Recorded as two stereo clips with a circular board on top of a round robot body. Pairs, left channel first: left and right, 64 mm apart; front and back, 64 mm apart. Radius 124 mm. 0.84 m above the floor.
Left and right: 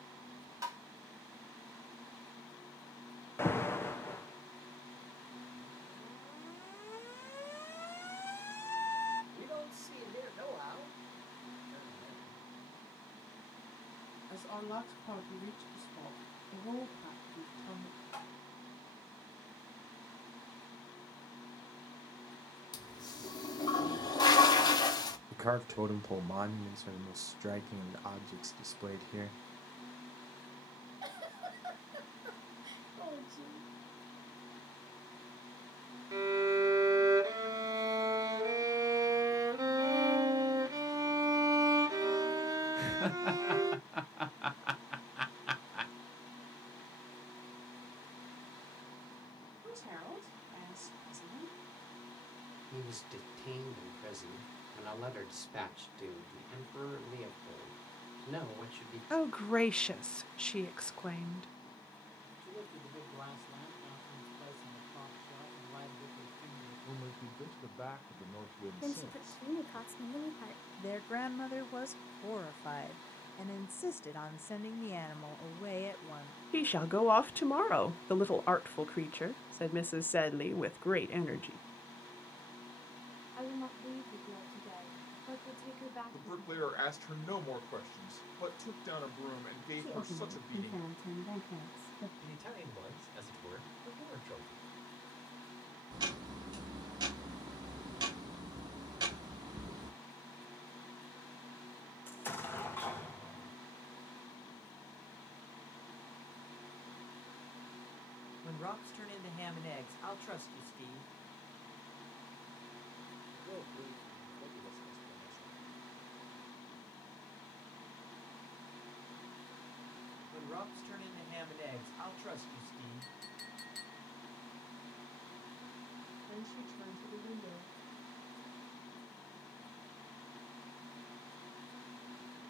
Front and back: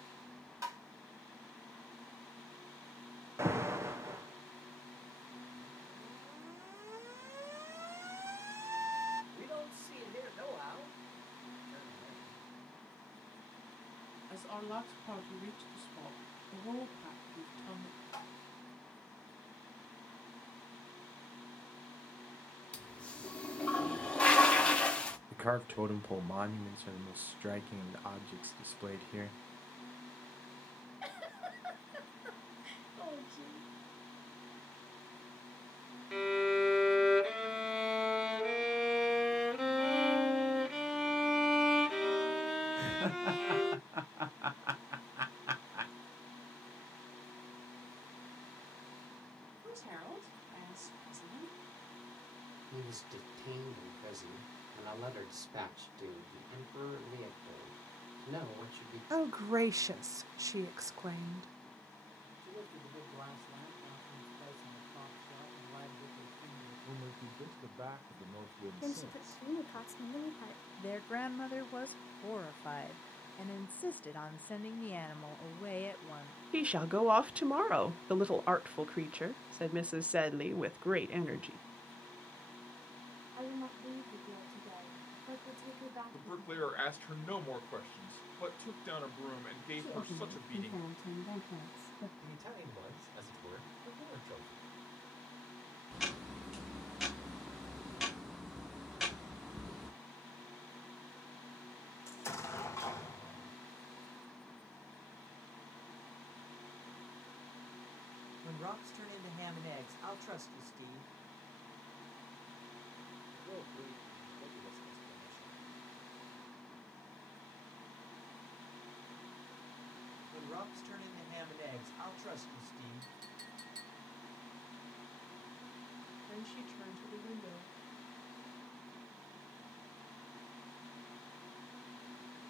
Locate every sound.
0.6 s tapping: 135° right, 1.7 m
3.4 s an alarm: 140° left, 0.7 m
9.3 s a man speaking: 120° right, 2 m
14.3 s a woman speaking: 90° left, 1.6 m
18.1 s tapping: 35° left, 1.5 m
22.7 s a toilet flushing: 75° left, 0.7 m
25.3 s a man speaking: 120° right, 0.6 m
31.0 s a giggle: 105° right, 0.8 m
36.1 s a violin: 95° right, 0.9 m
42.8 s laughter: 175° right, 1.3 m
49.6 s a woman speaking: 135° right, 3 m
52.7 s a man speaking: 175° right, 2.5 m
59.1 s a woman speaking: 160° left, 0.5 m
62.4 s a man speaking: straight behind, 3 m
66.8 s a man speaking: 165° left, 0.7 m
68.8 s a woman speaking: 35° left, 0.7 m
70.8 s a woman speaking: 55° left, 0.5 m
76.5 s a woman speaking: 125° left, 0.6 m
83.3 s a woman speaking: 160° left, 1.4 m
86.1 s a man speaking: 65° left, 1.4 m
89.8 s a woman speaking: 35° left, 1.0 m
92.2 s a man speaking: 175° right, 3 m
95.9 s ticking: 95° right, 0.6 m
102.1 s an explosion: 35° left, 1.2 m
108.4 s a man speaking: 145° left, 1.5 m
113.3 s a man speaking: 130° right, 2.5 m
120.3 s a man speaking: 150° right, 2.5 m
123.0 s a clink: 175° left, 1.7 m
126.3 s a woman speaking: 85° right, 1.3 m